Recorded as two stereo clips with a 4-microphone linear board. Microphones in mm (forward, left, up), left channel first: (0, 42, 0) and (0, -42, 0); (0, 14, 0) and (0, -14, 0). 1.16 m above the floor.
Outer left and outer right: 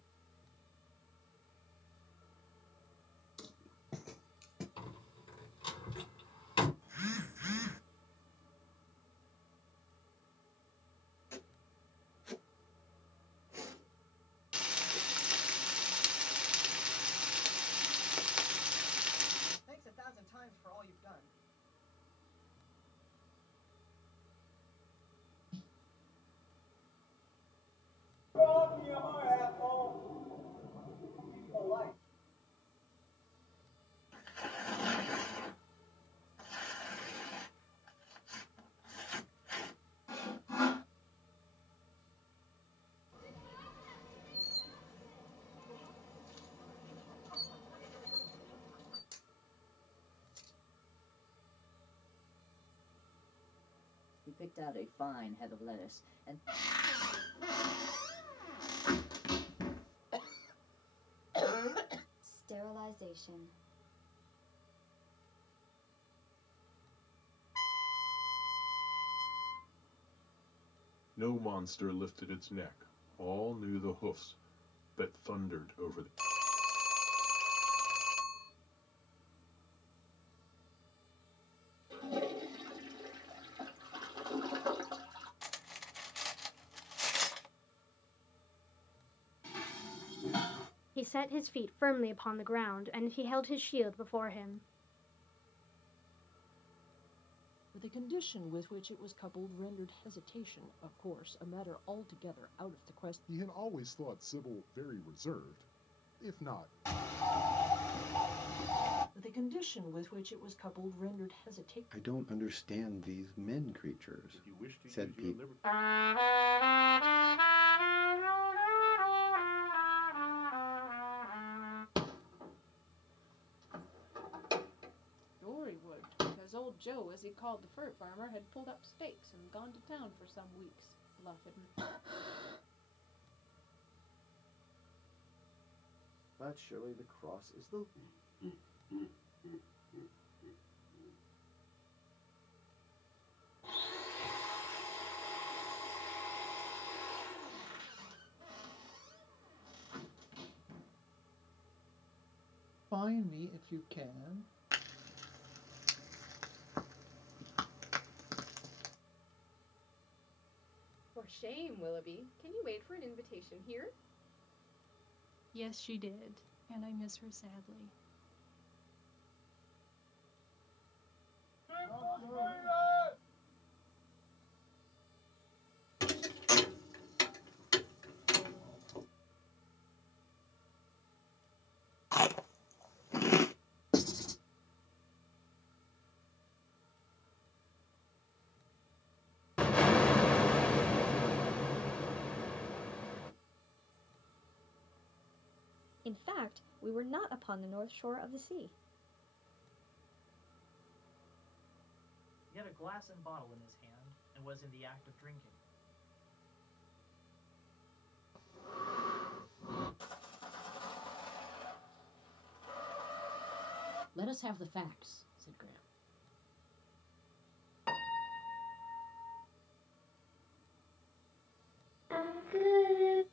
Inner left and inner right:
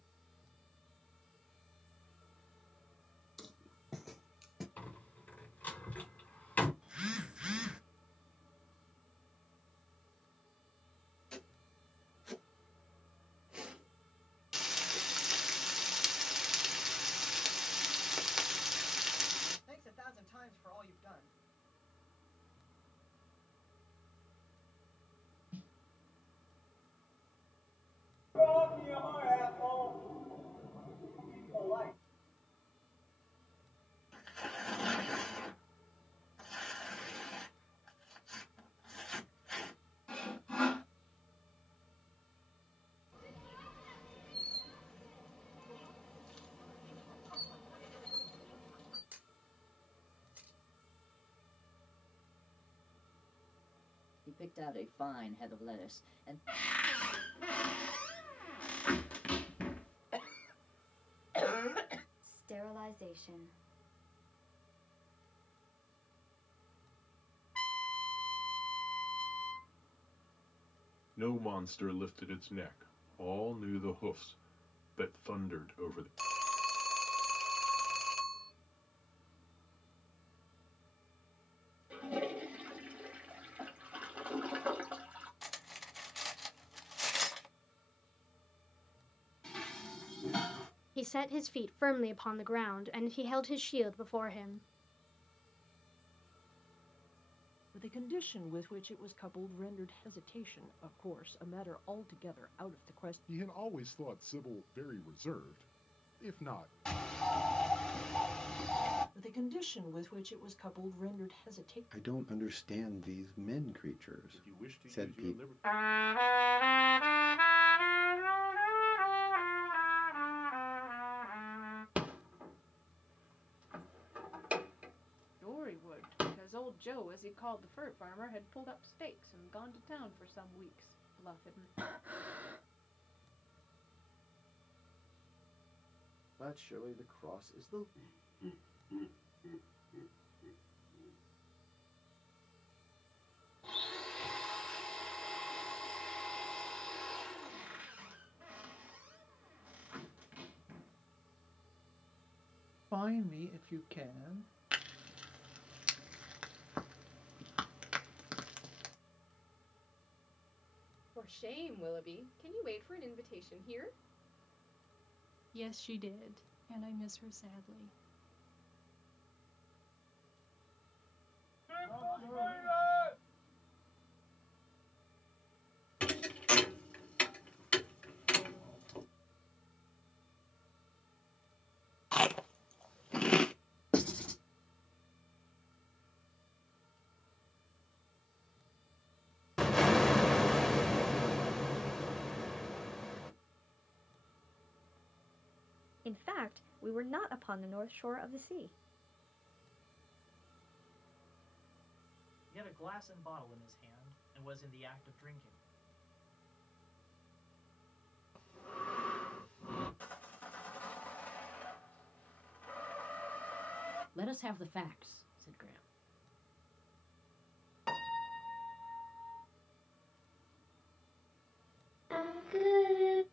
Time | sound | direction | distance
3.4 | footsteps | 5° left (ahead or behind) | 1.1 m
4.8 | a door slam | 80° left | 2 m
6.8 | a phone buzzing | 30° right (ahead or behind) | 0.6 m
11.3 | footsteps | 30° left (ahead or behind) | 1.3 m
14.5 | frying | 15° right (ahead or behind) | 1.0 m
19.7 | a man speaking | 35° left (ahead or behind) | 2.5 m
25.5 | a snare drum | 70° right (ahead or behind) | 0.6 m
28.4 | a shout | 65° left (ahead or behind) | 1.1 m
34.1 | tearing paper | 15° left (ahead or behind) | 2 m
40.1 | sawing | 35° left (ahead or behind) | 2.5 m
43.1 | a squeak | 25° left (ahead or behind) | 1.9 m
49.1 | a camera shutter | 70° right (ahead or behind) | 2 m
54.3 | a man speaking | 25° left (ahead or behind) | 1.7 m
56.5 | a cupboard door | 50° left (ahead or behind) | 0.9 m
60.1 | a cough | 60° left (ahead or behind) | 0.6 m
62.2 | a woman speaking | 55° right (ahead or behind) | 1.1 m
67.5 | a trumpet | 40° left (ahead or behind) | 0.7 m
71.2 | a man speaking | 50° left (ahead or behind) | 1.6 m
76.2 | a phone ringing | 5° right (ahead or behind) | 1.1 m
81.9 | a toilet flushing | 60° right (ahead or behind) | 1.6 m
85.4 | cutlery clinking | centre (ahead or behind) | 0.8 m
89.4 | dishes clattering | 20° left (ahead or behind) | 2.5 m
91.0 | a woman speaking | 20° left (ahead or behind) | 0.5 m
97.7 | a woman speaking | 70° left (ahead or behind) | 0.5 m
103.3 | a man speaking | 50° left (ahead or behind) | 0.5 m
106.8 | a bird | 30° left (ahead or behind) | 2.5 m
109.2 | a woman speaking | 15° left (ahead or behind) | 2 m
111.9 | a man speaking | 5° right (ahead or behind) | 0.7 m
114.3 | a man speaking | 20° right (ahead or behind) | 1.1 m
115.6 | a trumpet | 70° left (ahead or behind) | 1.4 m
122.0 | a rattle | 55° right (ahead or behind) | 1.6 m
125.4 | a woman speaking | 85° left | 1.2 m
131.8 | breathing | 75° right (ahead or behind) | 0.7 m
136.4 | a man speaking | 25° right (ahead or behind) | 1.0 m
137.9 | laughter | 85° left | 2.0 m
143.6 | a blender | 25° left (ahead or behind) | 2.5 m
147.4 | a cupboard door | 70° right (ahead or behind) | 1.5 m
152.9 | a woman speaking | 70° right (ahead or behind) | 0.9 m
154.7 | tearing paper | 40° right (ahead or behind) | 0.9 m
161.2 | a woman speaking | 15° left (ahead or behind) | 2 m
165.5 | a woman speaking | centre (ahead or behind) | 0.7 m
171.7 | a shout | 70° left (ahead or behind) | 1.6 m
176.0 | a thud | 45° left (ahead or behind) | 1.5 m
182.1 | chewing | 35° left (ahead or behind) | 0.5 m
183.9 | writing | 50° left (ahead or behind) | 1.7 m
189.6 | an explosion | 15° left (ahead or behind) | 0.9 m
196.1 | a woman speaking | 75° right (ahead or behind) | 0.6 m
202.5 | a man speaking | 20° left (ahead or behind) | 2.5 m
208.3 | breathing | 55° left (ahead or behind) | 1.4 m
210.0 | sawing | 80° left | 1.6 m
214.2 | a man speaking | 65° right (ahead or behind) | 1.3 m
217.9 | a piano | 15° left (ahead or behind) | 0.5 m
222.1 | singing | 20° right (ahead or behind) | 0.7 m